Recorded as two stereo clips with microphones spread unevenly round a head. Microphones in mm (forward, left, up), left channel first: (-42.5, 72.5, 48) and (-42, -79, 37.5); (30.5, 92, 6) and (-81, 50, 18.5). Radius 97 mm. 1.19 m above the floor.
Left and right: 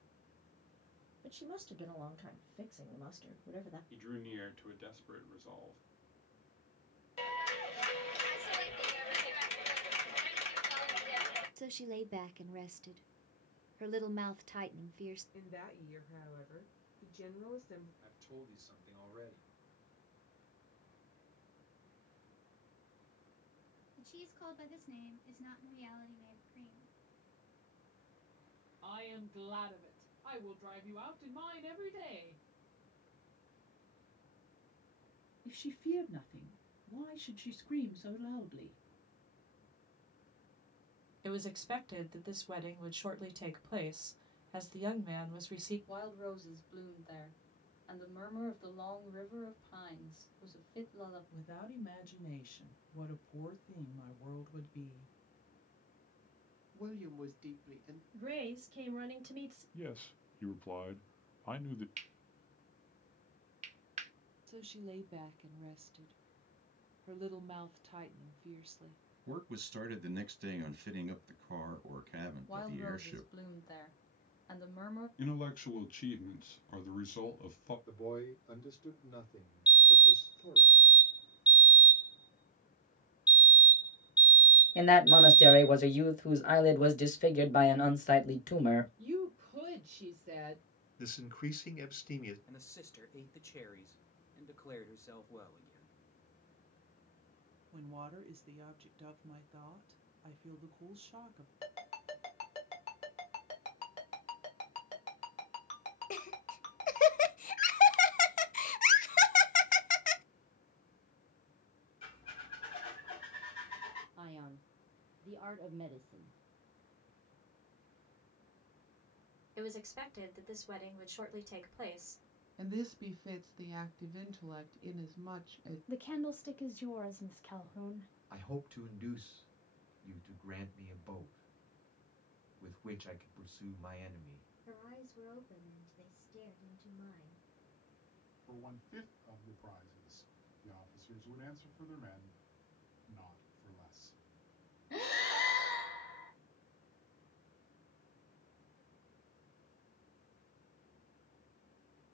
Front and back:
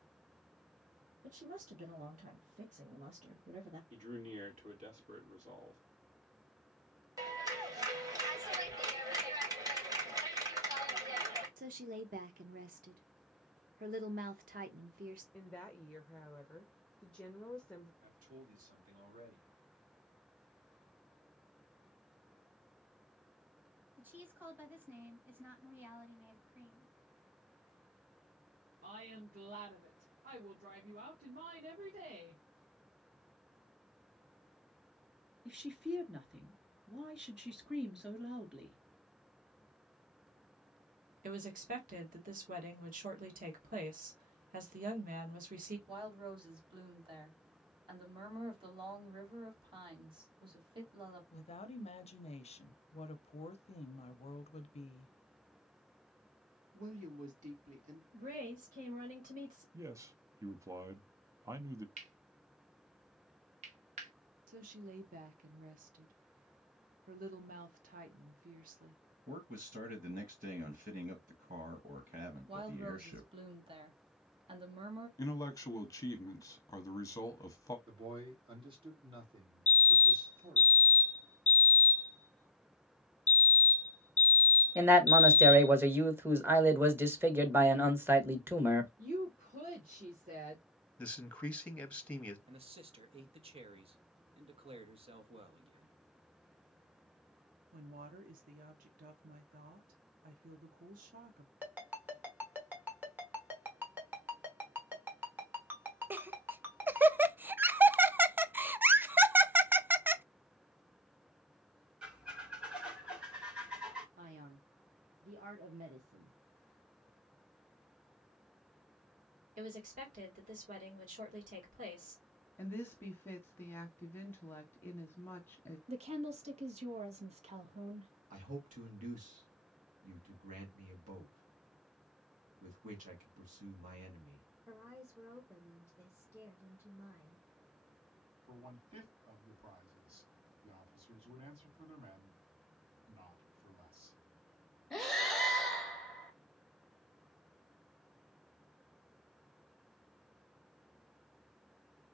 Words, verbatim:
But she must have been a long time fixing the mustard, whatever that... He drew near to a desperate resolve. So she lay back and rested, her little mouth tightening fiercely. In that year, however, the General Assembly... I've told you something already. The cheese called by this name is not in reality made of cream. I am glad of it. I will drive you out in mine every day. If she feared nothing, why should she scream so loudly? It was expected that this wedding would shortly take place, as the young man was received. Wild roses bloomed there, and the murmur of the long river of pines was a fit lullaby. Without imagination, what a poor thing my world would be. William was deeply in... Grace came running to meet... Yes, he replied. I knew that... So she lay back and rested, her little mouth tightened fiercely. Work was started the next day on fitting up the car or cabin for the airship. Wild roses bloomed there, and the murmur... Intellectual achievements are the result of thought. The boy understood nothing, but was thorough. In that monastery was a youth whose eyelid was disfigured by an unsightly tumor. You could, she said. This increasing abstemia... And the sister ate the cherries and declared herself well again. When water is the object of my thought, I feel the cool shock of... Ion, the art of medicine. It was expected that this wedding would shortly take place. And this befits the active intellect inasmuch as... The candlestick is yours, Miss Calhoun. I hope to induce you to grant me a boat with which I can pursue my enemy. Her eyes were open and they stared into mine. For one-fifth of the prizes, the officers would answer for their men, not for less.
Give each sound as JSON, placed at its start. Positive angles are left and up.
{"t": 1.2, "sound": "a woman speaking", "azimuth_deg": -130, "distance_m": 1.0}
{"t": 3.9, "sound": "a man speaking", "azimuth_deg": 175, "distance_m": 2.5}
{"t": 7.2, "sound": "a clap", "azimuth_deg": 140, "distance_m": 1.8}
{"t": 11.6, "sound": "a woman speaking", "azimuth_deg": -125, "distance_m": 0.6}
{"t": 15.3, "sound": "a woman speaking", "azimuth_deg": 100, "distance_m": 0.8}
{"t": 18.0, "sound": "a man speaking", "azimuth_deg": -155, "distance_m": 2.0}
{"t": 24.0, "sound": "a woman speaking", "azimuth_deg": 125, "distance_m": 2.0}
{"t": 28.8, "sound": "a woman speaking", "azimuth_deg": -140, "distance_m": 1.0}
{"t": 35.5, "sound": "a woman speaking", "azimuth_deg": 120, "distance_m": 2.5}
{"t": 41.2, "sound": "a woman speaking", "azimuth_deg": -150, "distance_m": 1.3}
{"t": 45.9, "sound": "a woman speaking", "azimuth_deg": 155, "distance_m": 2.5}
{"t": 51.3, "sound": "a woman speaking", "azimuth_deg": 50, "distance_m": 0.6}
{"t": 56.7, "sound": "a woman speaking", "azimuth_deg": -170, "distance_m": 2.0}
{"t": 58.1, "sound": "a woman speaking", "azimuth_deg": -130, "distance_m": 1.4}
{"t": 59.7, "sound": "a man speaking", "azimuth_deg": 165, "distance_m": 0.6}
{"t": 62.0, "sound": "cutlery clinking", "azimuth_deg": -130, "distance_m": 0.7}
{"t": 64.5, "sound": "a woman speaking", "azimuth_deg": -145, "distance_m": 0.6}
{"t": 69.3, "sound": "a man speaking", "azimuth_deg": -105, "distance_m": 0.9}
{"t": 72.5, "sound": "a woman speaking", "azimuth_deg": 155, "distance_m": 1.5}
{"t": 75.2, "sound": "a man speaking", "azimuth_deg": 70, "distance_m": 0.9}
{"t": 77.9, "sound": "a man speaking", "azimuth_deg": 155, "distance_m": 2.0}
{"t": 79.7, "sound": "a fire alarm", "azimuth_deg": -20, "distance_m": 0.9}
{"t": 84.8, "sound": "a man speaking", "azimuth_deg": 130, "distance_m": 1.5}
{"t": 89.0, "sound": "a woman speaking", "azimuth_deg": -130, "distance_m": 1.0}
{"t": 91.0, "sound": "a man speaking", "azimuth_deg": 95, "distance_m": 1.0}
{"t": 92.5, "sound": "a man speaking", "azimuth_deg": 160, "distance_m": 1.1}
{"t": 97.7, "sound": "a woman speaking", "azimuth_deg": -140, "distance_m": 0.7}
{"t": 101.6, "sound": "a ringtone", "azimuth_deg": 130, "distance_m": 1.4}
{"t": 106.1, "sound": "laughter", "azimuth_deg": 125, "distance_m": 0.6}
{"t": 112.0, "sound": "a squeak", "azimuth_deg": 125, "distance_m": 1.2}
{"t": 114.2, "sound": "a man speaking", "azimuth_deg": -140, "distance_m": 0.6}
{"t": 119.6, "sound": "a woman speaking", "azimuth_deg": -160, "distance_m": 2.5}
{"t": 122.6, "sound": "a woman speaking", "azimuth_deg": -40, "distance_m": 0.7}
{"t": 125.9, "sound": "a woman speaking", "azimuth_deg": 170, "distance_m": 1.3}
{"t": 128.3, "sound": "a man speaking", "azimuth_deg": -170, "distance_m": 1.6}
{"t": 134.7, "sound": "a woman speaking", "azimuth_deg": 125, "distance_m": 1.3}
{"t": 138.5, "sound": "a man speaking", "azimuth_deg": 160, "distance_m": 3.0}
{"t": 144.9, "sound": "breathing", "azimuth_deg": 110, "distance_m": 1.1}